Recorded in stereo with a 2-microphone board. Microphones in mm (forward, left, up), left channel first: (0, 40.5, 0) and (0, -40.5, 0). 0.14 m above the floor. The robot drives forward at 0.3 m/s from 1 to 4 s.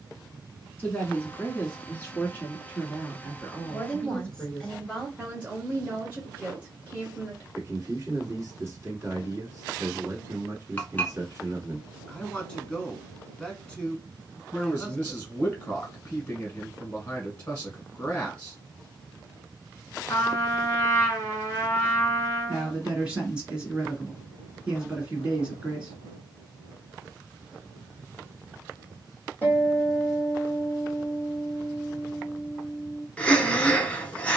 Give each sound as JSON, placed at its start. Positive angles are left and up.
{"t": 0.8, "sound": "a woman speaking", "side_deg": 20, "distance_m": 1.1}
{"t": 3.7, "sound": "a woman speaking", "side_deg": 10, "distance_m": 1.5}
{"t": 5.2, "sound": "a woman speaking", "side_deg": -20, "distance_m": 1.7}
{"t": 7.5, "sound": "a man speaking", "side_deg": -35, "distance_m": 1.3}
{"t": 10.8, "sound": "dishes clattering", "side_deg": 20, "distance_m": 0.8}
{"t": 12.1, "sound": "a man speaking", "side_deg": 10, "distance_m": 1.0}
{"t": 14.5, "sound": "a man speaking", "side_deg": 15, "distance_m": 1.1}
{"t": 20.1, "sound": "a trumpet", "side_deg": 30, "distance_m": 2.0}
{"t": 22.5, "sound": "a man speaking", "side_deg": -10, "distance_m": 2.0}
{"t": 29.4, "sound": "a guitar", "side_deg": 25, "distance_m": 1.4}
{"t": 33.2, "sound": "breathing", "side_deg": 15, "distance_m": 0.7}